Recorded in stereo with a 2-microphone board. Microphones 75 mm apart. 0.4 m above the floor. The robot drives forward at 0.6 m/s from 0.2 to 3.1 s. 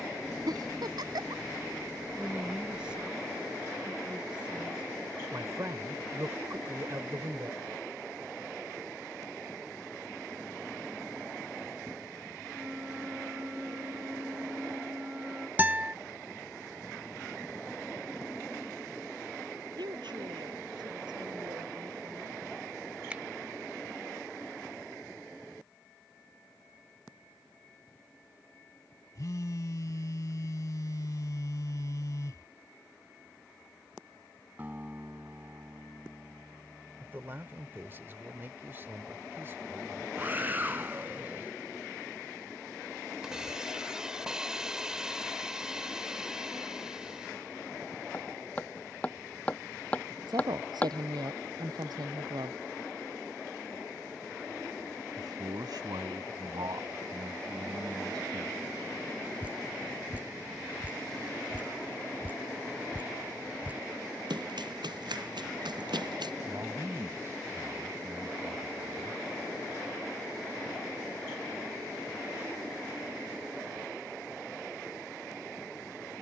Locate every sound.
0.5 s a giggle: 65° right (ahead or behind); by 1.4 s 75° right (ahead or behind)
2.2 s a woman speaking: 15° right (ahead or behind)
5.3 s a man speaking: 40° right (ahead or behind)
12.5 s a flute: 15° right (ahead or behind)
15.6 s a guitar: 20° right (ahead or behind)
19.8 s a woman speaking: 80° right
23.1 s a finger snap: 15° right (ahead or behind)
29.1 s a phone buzzing: 55° left (ahead or behind)
34.6 s a guitar: 25° right (ahead or behind)
37.0 s a man speaking: 30° right (ahead or behind)
40.2 s a scream: 25° right (ahead or behind)
43.2 s a hiss: 10° right (ahead or behind)
48.1 s hammering: 20° left (ahead or behind)
50.3 s a woman speaking: 65° right (ahead or behind)
55.2 s a man speaking: 70° right (ahead or behind)
59.4 s dripping: 20° right (ahead or behind)
64.3 s running footsteps: 85° right
66.5 s a man speaking: 40° right (ahead or behind)